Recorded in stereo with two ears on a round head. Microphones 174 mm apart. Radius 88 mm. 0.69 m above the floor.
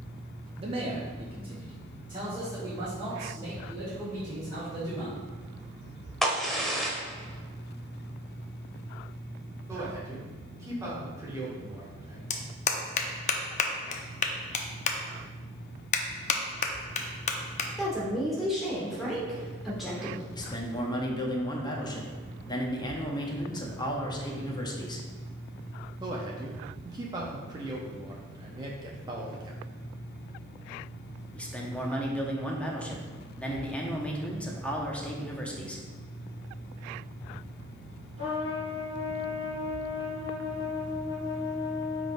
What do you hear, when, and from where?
0.6 s a man speaking: 30° right (ahead or behind), 0.8 m; by 5.2 s 15° right (ahead or behind), 3 m
6.2 s a crack: centre (ahead or behind), 1.0 m
9.7 s a man speaking: 15° right (ahead or behind), 1.9 m
12.3 s a clap: 35° left (ahead or behind), 0.6 m
17.8 s a woman speaking: centre (ahead or behind), 2.5 m
20.3 s a man speaking: 20° left (ahead or behind), 1.0 m
26.0 s a man speaking: 20° right (ahead or behind), 0.7 m
31.4 s a man speaking: 5° left (ahead or behind), 1.0 m
38.2 s a trumpet: 35° right (ahead or behind), 2.5 m